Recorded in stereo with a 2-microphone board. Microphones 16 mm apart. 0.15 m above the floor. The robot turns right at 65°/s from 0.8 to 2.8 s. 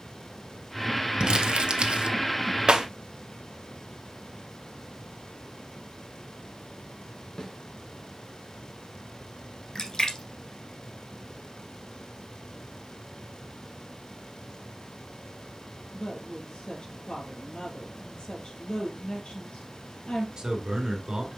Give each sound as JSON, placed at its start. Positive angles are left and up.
{"t": 1.2, "sound": "crumpling", "azimuth_deg": -115, "distance_m": 1.2}
{"t": 2.7, "sound": "breaking glass", "side_deg": -50, "distance_m": 0.8}
{"t": 7.4, "sound": "a snare drum", "side_deg": 35, "distance_m": 1.5}
{"t": 9.8, "sound": "a splash", "side_deg": 40, "distance_m": 1.1}
{"t": 15.9, "sound": "a woman speaking", "side_deg": 55, "distance_m": 3.0}
{"t": 20.4, "sound": "a man speaking", "side_deg": -45, "distance_m": 2.0}